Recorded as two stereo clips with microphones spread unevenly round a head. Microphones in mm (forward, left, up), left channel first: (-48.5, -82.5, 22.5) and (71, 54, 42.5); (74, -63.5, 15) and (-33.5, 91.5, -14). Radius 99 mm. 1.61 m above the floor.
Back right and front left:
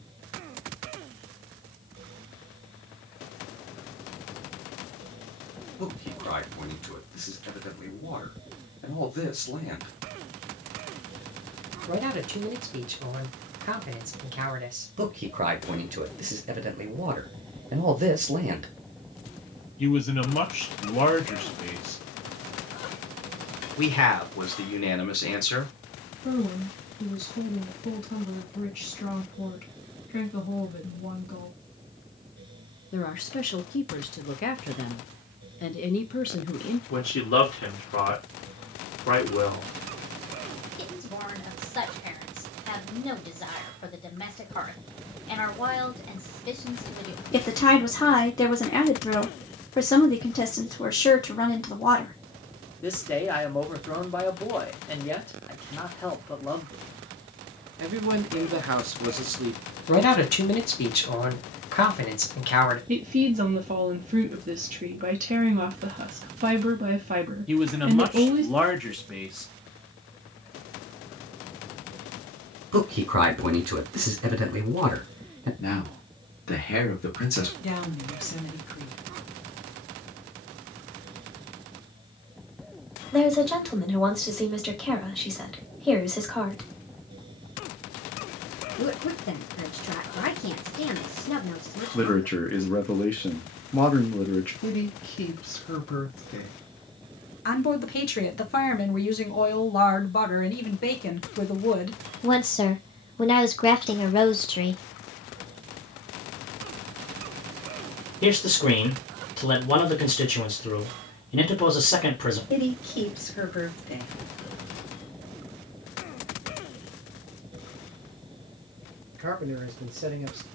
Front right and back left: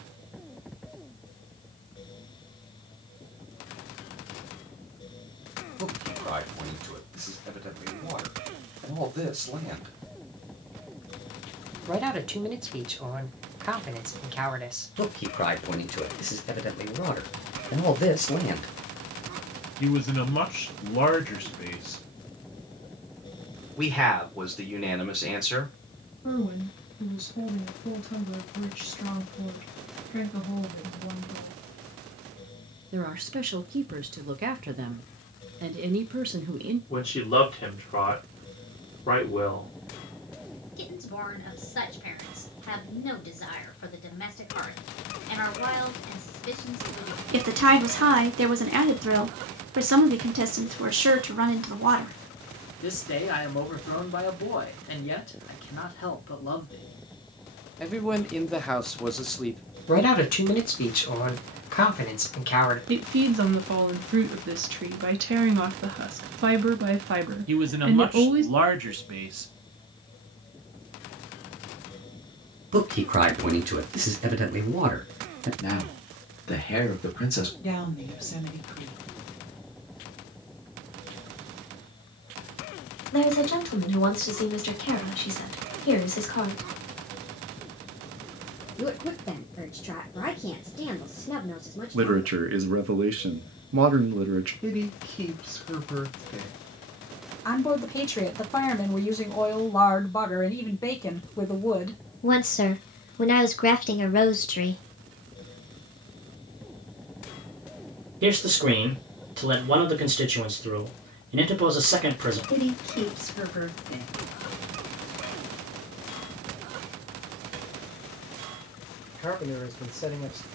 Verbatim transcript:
Look, he cried, pointing to it. This is evidently water. And all this land. Write out a two-minute speech on confidence and cowardice. Look, he cried, pointing to it. This is evidently water. And all this land. He was in a much larger space. We have, was the unanimous answer. Erwin, who was holding a full tumbler of rich, strong port, drank the whole of it in one gulp. There are special keepers to look after them, and any person who... In when she loved him, Trot, right well. Kittens born of such parents have no desire for the domestic hearth, and are wild and suspicious of the... If the tide was high, there was an added thrill, for some of the contestants were sure to run into the water. This day I am overthrown by a boy, and yet I cannot help but love thee. Everyone in the house was asleep. Write out a two-minute speech on confidence and cowardice. It feeds on the fallen fruit of this tree by tearing off the husk, fiber by fiber. He was in a much always... larger space. Look, he cried, pointing to it. This is evidently water. Now, the hair of the princess... Down the Yosemite Creek. There is a gentleman who wants to see Mister Kara, she said. Here is his card. Do it quick then, urged Trot, for I can't stand this snub-noses much. Literature is revelation. Modern literature. Kitty keeps her birthday. On board the Patriot, the firemen were using oil, lard, butter, and even bacon for the wood. Once, sir, when I was grafting a rose tree. Here's the screen to let one of the constituents through and interpose a second prism. Kitty keeps her birthday. Carpenter has been setting up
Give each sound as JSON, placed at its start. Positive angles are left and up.
{"t": 5.8, "sound": "a man speaking", "azimuth_deg": -175, "distance_m": 1.4}
{"t": 11.9, "sound": "a man speaking", "azimuth_deg": 30, "distance_m": 0.6}
{"t": 15.0, "sound": "a man speaking", "azimuth_deg": -5, "distance_m": 0.8}
{"t": 19.8, "sound": "a man speaking", "azimuth_deg": -75, "distance_m": 0.9}
{"t": 23.8, "sound": "a man speaking", "azimuth_deg": -145, "distance_m": 1.2}
{"t": 26.2, "sound": "a woman speaking", "azimuth_deg": -110, "distance_m": 1.8}
{"t": 32.9, "sound": "a woman speaking", "azimuth_deg": 175, "distance_m": 0.5}
{"t": 36.9, "sound": "a man speaking", "azimuth_deg": -120, "distance_m": 1.3}
{"t": 40.8, "sound": "a woman speaking", "azimuth_deg": -65, "distance_m": 1.3}
{"t": 47.3, "sound": "a woman speaking", "azimuth_deg": 155, "distance_m": 0.8}
{"t": 52.8, "sound": "a man speaking", "azimuth_deg": -50, "distance_m": 1.0}
{"t": 57.8, "sound": "a man speaking", "azimuth_deg": 35, "distance_m": 0.5}
{"t": 59.9, "sound": "a man speaking", "azimuth_deg": -95, "distance_m": 1.2}
{"t": 62.9, "sound": "a woman speaking", "azimuth_deg": 100, "distance_m": 0.7}
{"t": 67.5, "sound": "a man speaking", "azimuth_deg": 135, "distance_m": 0.6}
{"t": 72.7, "sound": "a man speaking", "azimuth_deg": 75, "distance_m": 1.2}
{"t": 75.6, "sound": "a man speaking", "azimuth_deg": -95, "distance_m": 1.2}
{"t": 77.6, "sound": "a woman speaking", "azimuth_deg": -110, "distance_m": 1.7}
{"t": 83.1, "sound": "a woman speaking", "azimuth_deg": -40, "distance_m": 1.3}
{"t": 88.8, "sound": "a woman speaking", "azimuth_deg": -125, "distance_m": 0.6}
{"t": 91.9, "sound": "a man speaking", "azimuth_deg": 145, "distance_m": 0.7}
{"t": 94.6, "sound": "a woman speaking", "azimuth_deg": -140, "distance_m": 0.9}
{"t": 97.5, "sound": "a woman speaking", "azimuth_deg": -110, "distance_m": 0.7}
{"t": 102.2, "sound": "a woman speaking", "azimuth_deg": -70, "distance_m": 0.6}
{"t": 108.2, "sound": "a man speaking", "azimuth_deg": 160, "distance_m": 1.4}
{"t": 112.5, "sound": "a woman speaking", "azimuth_deg": -95, "distance_m": 1.4}
{"t": 119.1, "sound": "a man speaking", "azimuth_deg": 15, "distance_m": 0.7}